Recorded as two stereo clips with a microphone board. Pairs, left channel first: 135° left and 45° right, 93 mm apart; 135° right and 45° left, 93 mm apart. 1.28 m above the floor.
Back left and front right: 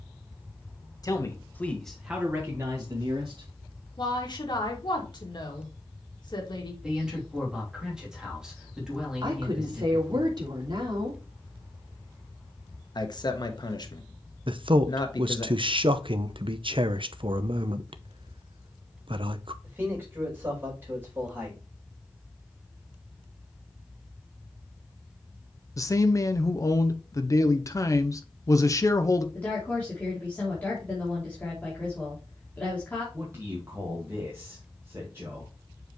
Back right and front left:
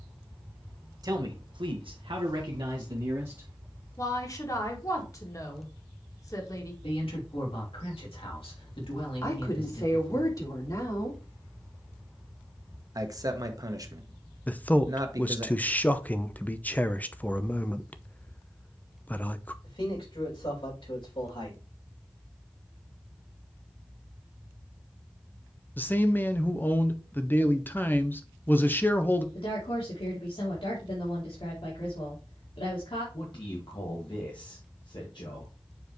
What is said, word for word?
Tell me, please, how to recognize the nearest? Why should I want to know? Said Lady. They entered Borbog Cratchit's house, the dwelling. I couldn't say a word to her now. I accept my punishment. The thought was too I... shocking to be cherished for a moment. But I could. The phoenix drew itself up to its full height. The same man who owned the Daily Times was a shareholder. The dark horse appeared to be somewhat darker than the one described by Griswold, but I was caught. What do you call this? Said Joe.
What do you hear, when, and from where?
1.0 s a man speaking: 90° left, 1.7 m; by 3.5 s 10° right, 2.5 m
4.0 s a woman speaking: 175° left, 2 m
6.8 s a man speaking: 125° right, 3 m
9.2 s a woman speaking: 85° right, 2.5 m
12.9 s a man speaking: 95° left, 1.3 m
14.5 s a man speaking: 65° right, 0.7 m
19.6 s a man speaking: 110° right, 4.5 m
25.8 s a man speaking: 165° left, 0.7 m
29.4 s a woman speaking: 150° right, 3 m
33.1 s a man speaking: 105° right, 1.9 m